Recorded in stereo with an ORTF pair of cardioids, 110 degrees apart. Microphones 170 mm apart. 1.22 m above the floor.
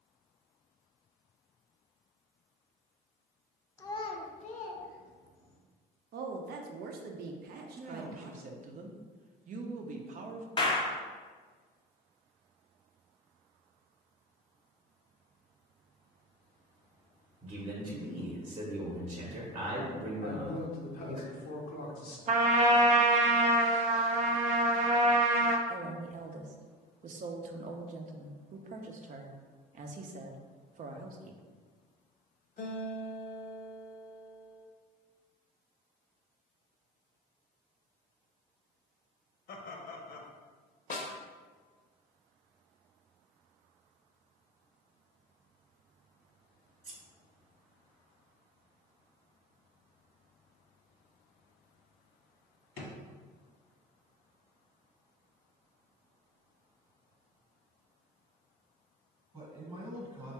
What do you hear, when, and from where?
3.8 s a child speaking: 15° left, 0.7 m; by 5.6 s 70° left, 1.3 m
6.1 s a woman speaking: 60° right, 0.6 m
7.8 s a woman speaking: 45° right, 0.7 m
10.6 s a clap: 25° left, 0.6 m
17.4 s a man speaking: 35° right, 1.0 m
20.2 s a man speaking: 65° left, 0.9 m
22.3 s a trumpet: 40° right, 0.6 m
25.7 s a woman speaking: 45° right, 0.6 m
32.6 s a guitar: 50° left, 1.0 m
39.5 s laughter: 55° left, 1.0 m
40.9 s a snare drum: 50° left, 0.9 m
46.9 s scissors: 40° right, 0.8 m
52.8 s a drawer: 60° left, 1.2 m
59.3 s a man speaking: 20° right, 1.3 m